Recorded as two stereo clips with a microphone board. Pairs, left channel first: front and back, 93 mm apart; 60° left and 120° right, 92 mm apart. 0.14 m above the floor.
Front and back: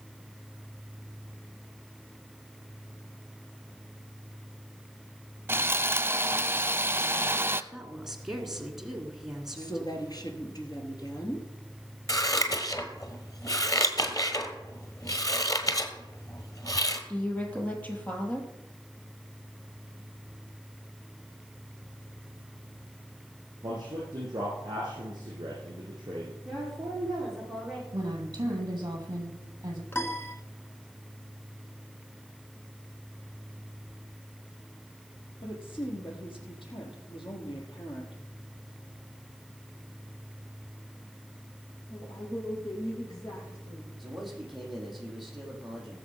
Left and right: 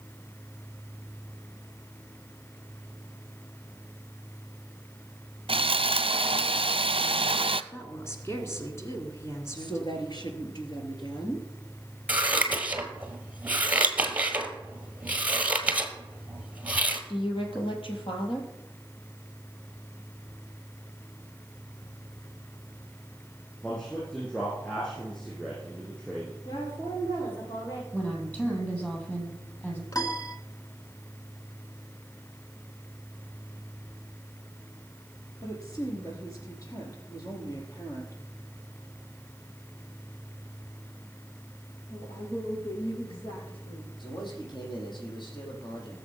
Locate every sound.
5.5 s sawing: 115° right, 0.6 m
7.7 s a woman speaking: 95° left, 1.9 m
9.6 s a woman speaking: 30° left, 3 m
12.1 s scissors: 50° right, 1.4 m
17.1 s a woman speaking: 70° left, 3 m
23.6 s a man speaking: 140° left, 5.5 m
26.4 s a woman speaking: 95° left, 8.5 m
27.9 s a woman speaking: 135° left, 4 m
29.9 s a piano: 45° left, 1.1 m
35.4 s a woman speaking: 10° left, 4.5 m
41.9 s a woman speaking: 45° left, 5 m
44.0 s a man speaking: 90° left, 5 m